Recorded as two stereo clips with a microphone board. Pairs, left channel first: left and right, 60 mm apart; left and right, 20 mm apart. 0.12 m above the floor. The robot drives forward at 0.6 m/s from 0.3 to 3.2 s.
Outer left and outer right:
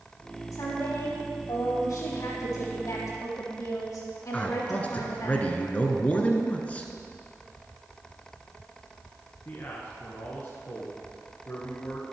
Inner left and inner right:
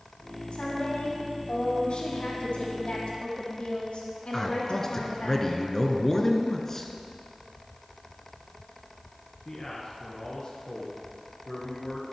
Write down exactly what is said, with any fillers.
Someday, oh, we should have to take that to open fields and I've try to tossed it find the already, you know, foundation. more than once. He asked when all was told where we were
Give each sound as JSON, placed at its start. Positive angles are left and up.
{"t": 0.5, "sound": "a woman speaking", "side_deg": 55, "distance_m": 3.5}
{"t": 4.3, "sound": "a man speaking", "side_deg": 25, "distance_m": 1.3}
{"t": 9.4, "sound": "a man speaking", "side_deg": 35, "distance_m": 1.8}